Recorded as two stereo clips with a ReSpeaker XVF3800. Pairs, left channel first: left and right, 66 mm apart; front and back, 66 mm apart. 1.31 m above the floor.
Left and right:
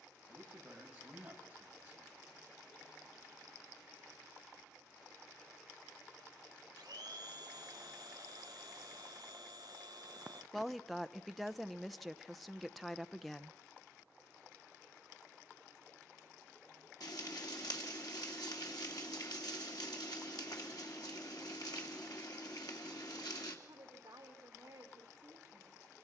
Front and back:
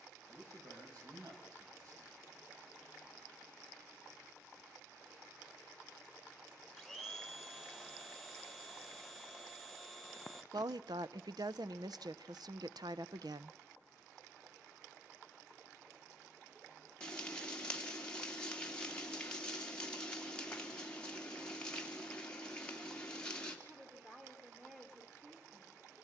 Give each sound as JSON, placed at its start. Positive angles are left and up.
{"t": 0.3, "sound": "a man speaking", "azimuth_deg": -155, "distance_m": 8.0}
{"t": 6.8, "sound": "a blender", "azimuth_deg": -90, "distance_m": 1.5}
{"t": 10.5, "sound": "a woman speaking", "azimuth_deg": 180, "distance_m": 0.8}
{"t": 17.0, "sound": "frying", "azimuth_deg": 75, "distance_m": 3.0}
{"t": 23.6, "sound": "a woman speaking", "azimuth_deg": -115, "distance_m": 2.5}